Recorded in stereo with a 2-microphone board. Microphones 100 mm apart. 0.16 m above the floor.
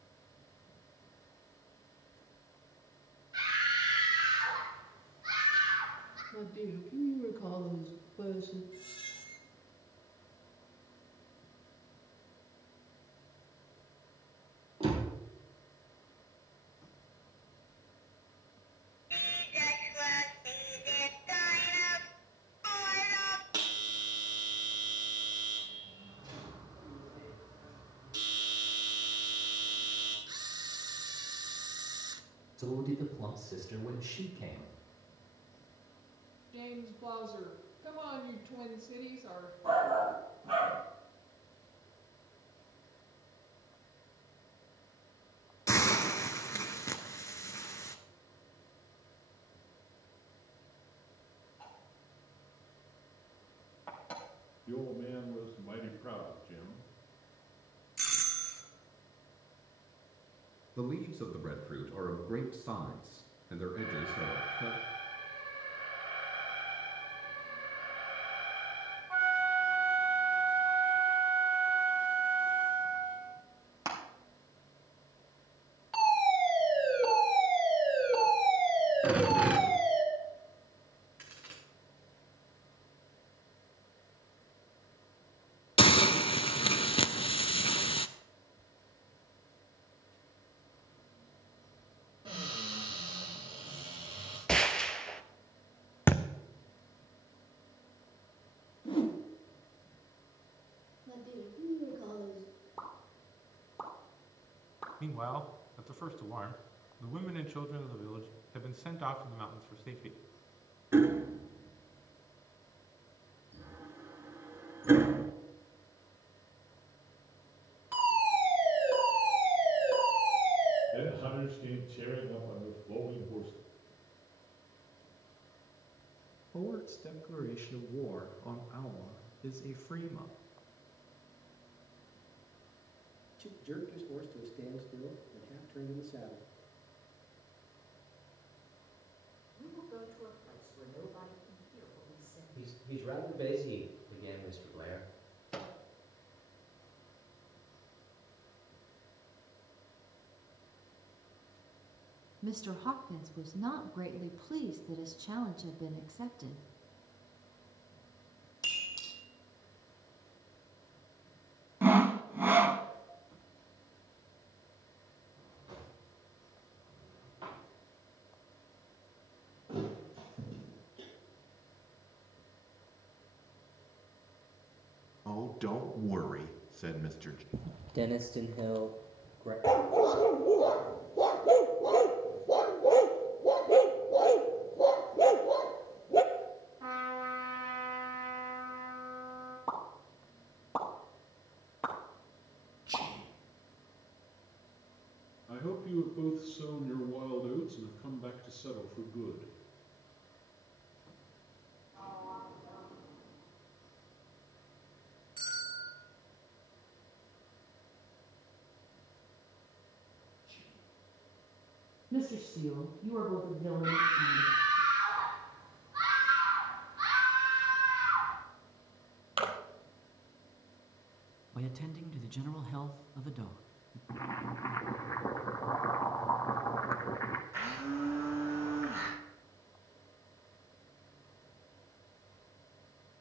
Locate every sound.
3.3 s a scream: 45° right (ahead or behind), 7 m
6.3 s a woman speaking: 25° left (ahead or behind), 2.5 m
8.7 s a squeak: 60° left (ahead or behind), 1.3 m
14.8 s a door slam: 80° right, 4 m
19.1 s singing: 25° left (ahead or behind), 0.6 m
23.5 s a bell: 45° right (ahead or behind), 3.5 m
30.3 s a camera shutter: 45° right (ahead or behind), 0.8 m
32.6 s a man speaking: 40° right (ahead or behind), 6.5 m
36.5 s a woman speaking: 55° right (ahead or behind), 3.5 m
39.6 s a shout: 65° right (ahead or behind), 3.5 m
45.7 s a hiss: 30° left (ahead or behind), 1.0 m
51.6 s cutlery clinking: 15° left (ahead or behind), 4 m
54.7 s a man speaking: 25° left (ahead or behind), 3.5 m
58.0 s a doorbell: 5° left (ahead or behind), 3.5 m
60.8 s a man speaking: 20° right (ahead or behind), 2 m
63.8 s an alarm: 65° right (ahead or behind), 7 m
69.1 s a flute: 15° right (ahead or behind), 1.3 m
73.8 s crushing: 35° right (ahead or behind), 3 m
75.9 s a fire alarm: 5° left (ahead or behind), 5 m
79.0 s a rattle: 15° right (ahead or behind), 0.8 m
81.2 s a crack: 20° right (ahead or behind), 5 m
85.8 s a hiss: 70° left (ahead or behind), 0.5 m
92.2 s a cupboard door: 60° right (ahead or behind), 8.5 m
94.5 s a gunshot: 5° left (ahead or behind), 0.8 m
96.1 s a thud: 20° left (ahead or behind), 0.9 m
98.8 s a whoosh: 60° left (ahead or behind), 1.8 m
101.1 s a woman speaking: 55° right (ahead or behind), 5 m
102.8 s a pop: 5° left (ahead or behind), 4 m
105.0 s a man speaking: 5° right (ahead or behind), 1.4 m
110.9 s hammering: 25° right (ahead or behind), 0.7 m
117.9 s a fire alarm: 20° right (ahead or behind), 6.5 m
120.9 s a man speaking: 65° right (ahead or behind), 5 m
126.5 s a man speaking: 25° left (ahead or behind), 2 m
133.4 s a man speaking: 5° right (ahead or behind), 4 m
139.6 s a woman speaking: 25° right (ahead or behind), 8.5 m
142.6 s a man speaking: 50° right (ahead or behind), 6.5 m
145.5 s a microwave: 10° left (ahead or behind), 2 m
152.4 s a woman speaking: 45° right (ahead or behind), 1.3 m
158.6 s a chime: 40° left (ahead or behind), 2 m
161.8 s sawing: 20° right (ahead or behind), 0.7 m
165.4 s a drawer: 55° right (ahead or behind), 5 m
169.7 s a thud: 85° right, 5.5 m
175.2 s a man speaking: 5° left (ahead or behind), 2.5 m
177.5 s footsteps: 80° right, 0.6 m; by 179.5 s 65° right (ahead or behind), 2.5 m
179.6 s a dog barking: 40° left (ahead or behind), 1.1 m
186.8 s a trumpet: 45° right (ahead or behind), 7 m
189.7 s a pop: 10° left (ahead or behind), 4.5 m
192.9 s whispering: 45° right (ahead or behind), 2.5 m
195.5 s a man speaking: 5° left (ahead or behind), 3.5 m
201.9 s a sliding door: 10° right (ahead or behind), 6 m
205.4 s a bell: 55° right (ahead or behind), 5 m
210.4 s whispering: 40° right (ahead or behind), 8 m
212.1 s a woman speaking: 55° right (ahead or behind), 3.5 m
213.8 s a scream: 45° right (ahead or behind), 1.9 m
219.4 s a splash: 70° right (ahead or behind), 1.7 m
221.5 s a man speaking: 5° left (ahead or behind), 1.2 m
224.1 s boiling: 35° left (ahead or behind), 1.0 m
227.5 s a blender: 30° right (ahead or behind), 5.5 m